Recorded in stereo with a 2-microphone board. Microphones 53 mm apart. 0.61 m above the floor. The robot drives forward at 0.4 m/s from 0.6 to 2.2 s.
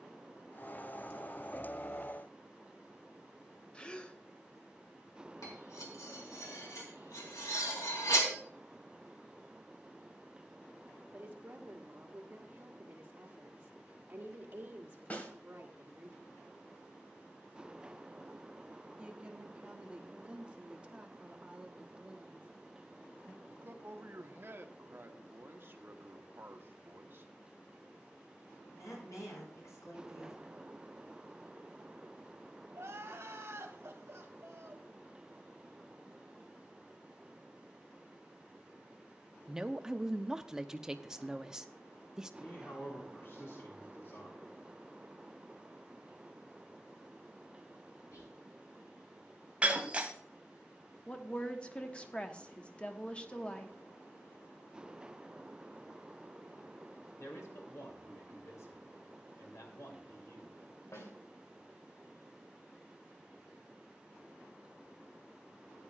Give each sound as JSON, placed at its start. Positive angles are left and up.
{"t": 3.7, "sound": "a gasp", "side_deg": 20, "distance_m": 0.7}
{"t": 5.4, "sound": "cutlery clinking", "side_deg": 85, "distance_m": 3.0}
{"t": 11.1, "sound": "a woman speaking", "side_deg": -35, "distance_m": 1.7}
{"t": 15.1, "sound": "a snare drum", "side_deg": 30, "distance_m": 1.6}
{"t": 19.0, "sound": "a woman speaking", "side_deg": -20, "distance_m": 1.4}
{"t": 23.5, "sound": "a man speaking", "side_deg": -45, "distance_m": 0.9}
{"t": 28.7, "sound": "a woman speaking", "side_deg": 70, "distance_m": 7.5}
{"t": 32.7, "sound": "crying", "side_deg": -55, "distance_m": 2.0}
{"t": 39.5, "sound": "a woman speaking", "side_deg": -10, "distance_m": 0.6}
{"t": 42.4, "sound": "a man speaking", "side_deg": 50, "distance_m": 2.0}
{"t": 48.1, "sound": "whispering", "side_deg": 80, "distance_m": 7.5}
{"t": 49.6, "sound": "breaking glass", "side_deg": -25, "distance_m": 1.1}
{"t": 51.1, "sound": "a woman speaking", "side_deg": 20, "distance_m": 1.0}
{"t": 57.2, "sound": "a man speaking", "side_deg": 70, "distance_m": 2.5}
{"t": 60.9, "sound": "a snare drum", "side_deg": 65, "distance_m": 3.0}